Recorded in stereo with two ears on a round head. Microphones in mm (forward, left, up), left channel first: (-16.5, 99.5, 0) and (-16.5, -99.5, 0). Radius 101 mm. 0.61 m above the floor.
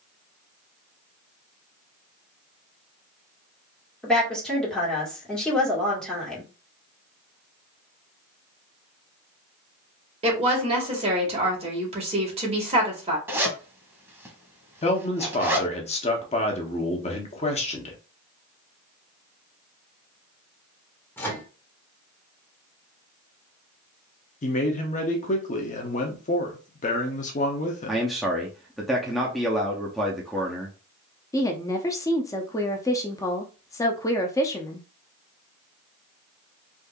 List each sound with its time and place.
4.0 s a woman speaking: 5° left (ahead or behind), 1.7 m
10.2 s a woman speaking: 30° right (ahead or behind), 1.8 m
13.3 s a zipper: 10° right (ahead or behind), 1.2 m
14.8 s a man speaking: 30° left (ahead or behind), 0.8 m
21.2 s a microwave: 10° left (ahead or behind), 1.3 m
24.4 s a man speaking: 35° left (ahead or behind), 0.8 m
27.9 s a man speaking: centre (ahead or behind), 0.7 m
31.3 s a woman speaking: 15° left (ahead or behind), 0.6 m